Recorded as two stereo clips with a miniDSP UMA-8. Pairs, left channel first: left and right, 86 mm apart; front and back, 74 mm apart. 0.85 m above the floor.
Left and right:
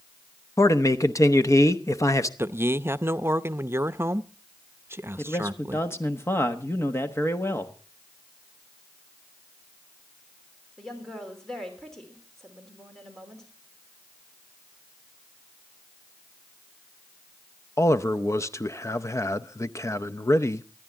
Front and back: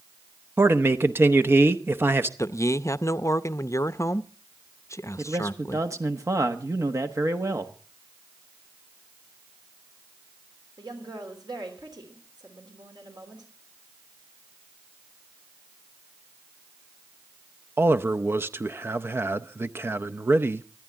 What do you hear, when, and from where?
0.6 s a man speaking: 130° left, 0.9 m
2.4 s a man speaking: 35° right, 0.5 m
5.2 s a man speaking: 145° left, 1.3 m
10.8 s a woman speaking: 175° left, 3.5 m
17.8 s a man speaking: 135° left, 0.5 m